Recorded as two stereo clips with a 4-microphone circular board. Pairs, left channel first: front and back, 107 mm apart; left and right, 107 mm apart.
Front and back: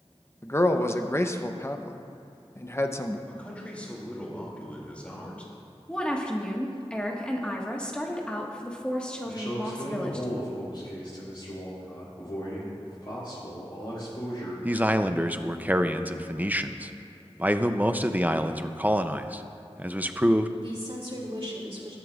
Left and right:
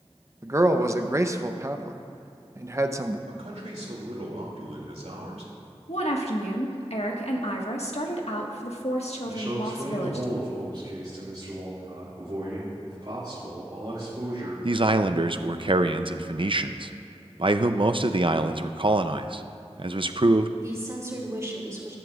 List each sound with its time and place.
0.4 s a man speaking: 50° right, 0.7 m
3.3 s a man speaking: 80° right, 2.5 m
5.9 s a woman speaking: 80° left, 1.6 m
9.2 s a man speaking: 40° right, 4.5 m
14.6 s a man speaking: 110° right, 0.6 m
20.6 s a woman speaking: 150° right, 3 m